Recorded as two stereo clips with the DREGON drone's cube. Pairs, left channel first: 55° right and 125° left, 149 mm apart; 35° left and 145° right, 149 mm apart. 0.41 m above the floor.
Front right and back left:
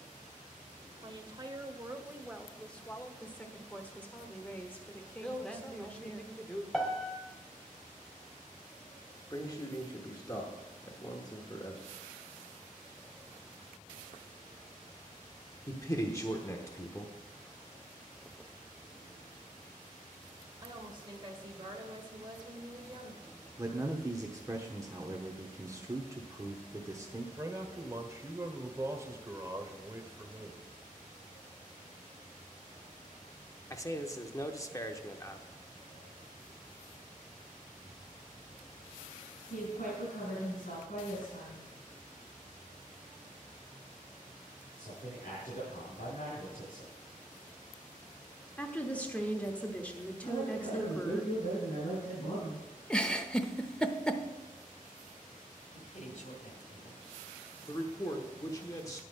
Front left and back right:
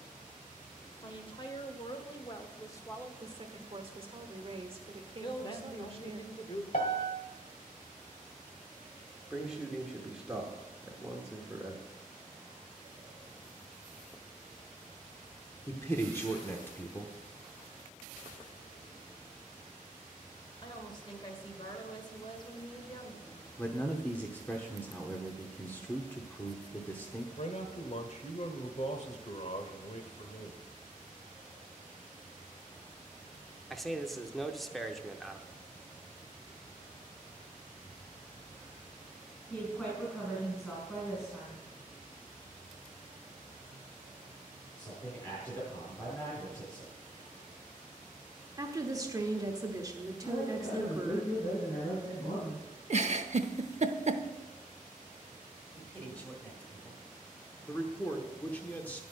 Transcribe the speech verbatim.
My entire worldly wealth was swallowed. The second voice was hardly raised, but it came no, that's the only thing to do. Spring shooting should be stopped at once and forever. He pitied short-necked people. I almost think I see Garland as he was when he was young. Let none of these expressions, however, be construed to prove the distinct... Right after lunch, you go to the boss's garage and wait for me. I say this is no disparagement of. He had quite recovered himself by this time. Something acted upon by magnetism. After this strange exhibition, the two ex-emperors... The report, which he had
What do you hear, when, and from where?
1.0 s a woman speaking: 80° left, 1.3 m; by 3.1 s 25° right, 0.8 m
3.2 s a woman speaking: 130° right, 1.2 m
5.2 s a man speaking: 25° left, 0.9 m
6.7 s a piano: 30° left, 1.5 m
9.3 s a man speaking: 70° right, 1.3 m
15.7 s a man speaking: 15° right, 1.0 m
20.6 s a woman speaking: 80° left, 2 m
23.6 s a man speaking: 95° left, 0.9 m
27.4 s a man speaking: 60° left, 1.2 m
33.7 s a man speaking: 55° right, 0.7 m
39.5 s a woman speaking: 40° right, 4.5 m
44.8 s a man speaking: 25° right, 5.5 m
48.6 s a woman speaking: 125° right, 1.2 m
50.2 s a man speaking: straight ahead, 5 m
52.9 s a giggle: 140° right, 0.6 m
55.7 s a man speaking: 45° right, 2 m
57.6 s a man speaking: 30° right, 1.3 m